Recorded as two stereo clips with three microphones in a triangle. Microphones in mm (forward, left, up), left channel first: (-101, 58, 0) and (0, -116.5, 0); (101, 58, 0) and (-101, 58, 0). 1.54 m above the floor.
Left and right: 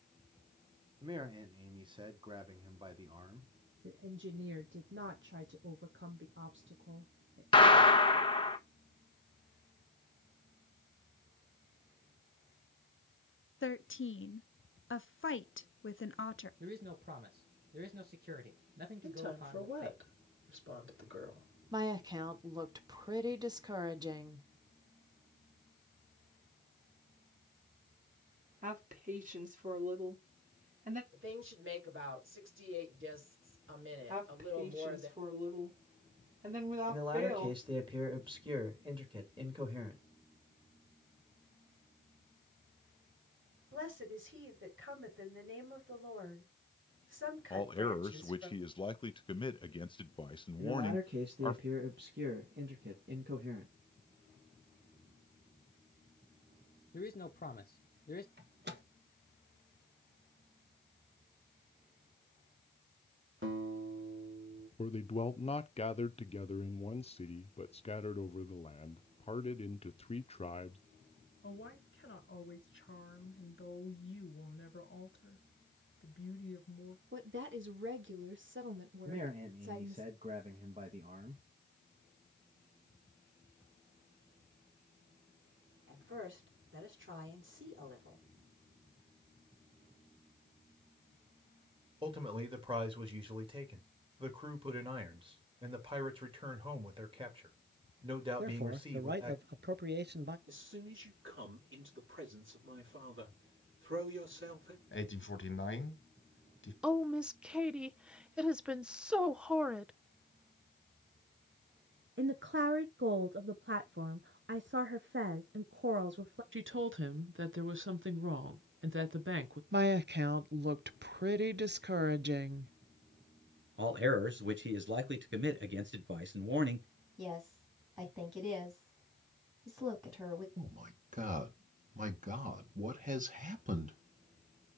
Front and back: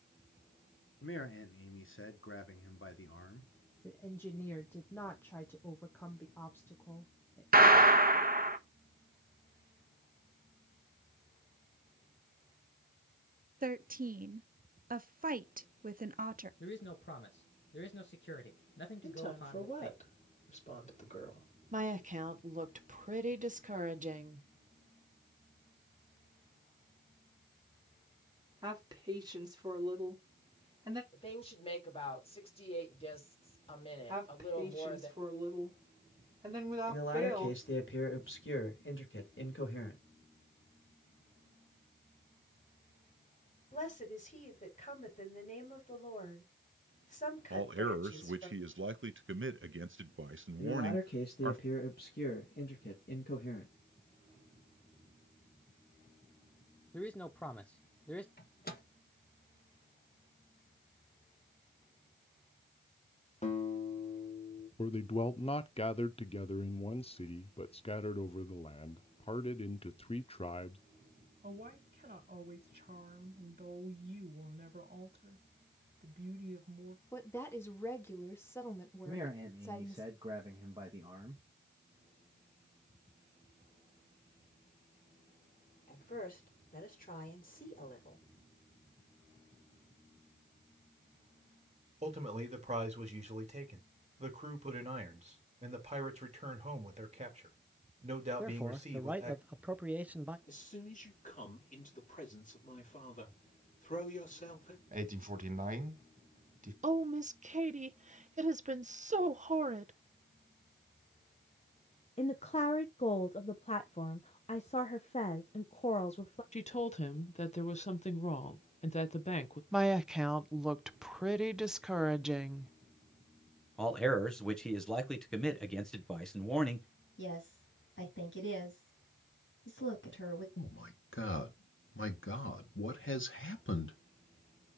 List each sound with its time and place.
1.0 s a man speaking: 5° left, 1.3 m
3.8 s a woman speaking: 80° right, 1.0 m
7.5 s a gunshot: 175° left, 0.9 m
13.6 s a woman speaking: 130° left, 0.7 m
16.6 s a man speaking: 25° right, 1.3 m
19.0 s a woman speaking: 55° right, 4 m
21.7 s a woman speaking: 130° right, 1.2 m
28.6 s a woman speaking: 110° right, 2.5 m
31.1 s a woman speaking: 60° right, 4 m
34.1 s a woman speaking: 110° right, 3 m
36.9 s a man speaking: 5° left, 2 m
43.7 s a woman speaking: 50° right, 4.5 m
47.5 s a man speaking: 170° right, 0.7 m
50.6 s a man speaking: 35° right, 1.6 m
56.9 s a man speaking: 85° left, 0.7 m
58.4 s a microwave: 35° right, 1.3 m
63.4 s a guitar: 55° right, 1.8 m
64.8 s a man speaking: 65° left, 0.7 m
71.4 s a woman speaking: 135° left, 1.5 m
77.1 s a woman speaking: 75° right, 2 m
79.0 s a man speaking: 115° right, 1.5 m
85.9 s a woman speaking: 45° right, 4 m
92.0 s a man speaking: 125° right, 2 m
98.4 s a man speaking: 95° right, 0.6 m
100.5 s a man speaking: 50° right, 4 m
104.9 s a man speaking: 135° left, 1.5 m
106.8 s a woman speaking: 145° right, 0.6 m
112.2 s a woman speaking: 50° right, 0.7 m
116.5 s a woman speaking: 55° right, 0.8 m
119.7 s a woman speaking: 90° right, 0.6 m
123.8 s a man speaking: 85° right, 1.2 m
127.2 s a woman speaking: 10° left, 2.5 m
130.6 s a man speaking: 10° right, 1.6 m